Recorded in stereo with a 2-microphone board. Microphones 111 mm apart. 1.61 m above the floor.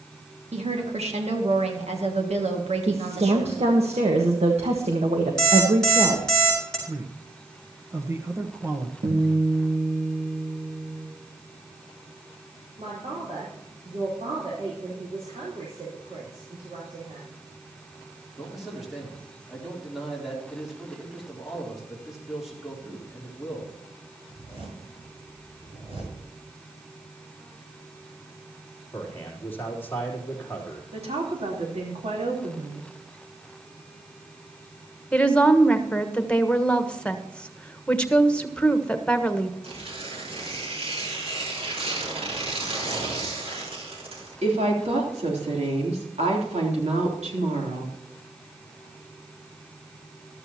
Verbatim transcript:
He heard a crescendo roaring as of a billow breaking he on the shore. He stamped down the stairs as though testing the weight of every tread. Three of the other qualities. My father, your father ate when he was hungry, said the prince, interrupting her. Don't misunderstand me. I don't deny that it is for the interest of all of us that this bill should go through, and it will. Her hand was outside of the cover. The top above had been quite open. It is on record that they were love sets, which goes to prove that Beverly... If I thought so, said Ames, I'd find him out tomorrow.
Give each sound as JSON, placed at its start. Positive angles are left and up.
{"t": 0.5, "sound": "a woman speaking", "side_deg": -75, "distance_m": 2.0}
{"t": 2.9, "sound": "a woman speaking", "side_deg": -70, "distance_m": 1.5}
{"t": 5.4, "sound": "an alarm clock", "side_deg": 5, "distance_m": 5.5}
{"t": 6.9, "sound": "a man speaking", "side_deg": -25, "distance_m": 1.3}
{"t": 9.0, "sound": "a guitar", "side_deg": -75, "distance_m": 2.0}
{"t": 12.8, "sound": "a man speaking", "side_deg": -70, "distance_m": 4.5}
{"t": 18.4, "sound": "a man speaking", "side_deg": -5, "distance_m": 3.5}
{"t": 24.3, "sound": "a zipper", "side_deg": -50, "distance_m": 7.0}
{"t": 28.9, "sound": "a man speaking", "side_deg": 20, "distance_m": 3.5}
{"t": 30.9, "sound": "a woman speaking", "side_deg": -75, "distance_m": 3.5}
{"t": 35.1, "sound": "a woman speaking", "side_deg": 10, "distance_m": 1.3}
{"t": 39.6, "sound": "tearing paper", "side_deg": -60, "distance_m": 3.5}
{"t": 44.4, "sound": "a woman speaking", "side_deg": -85, "distance_m": 3.5}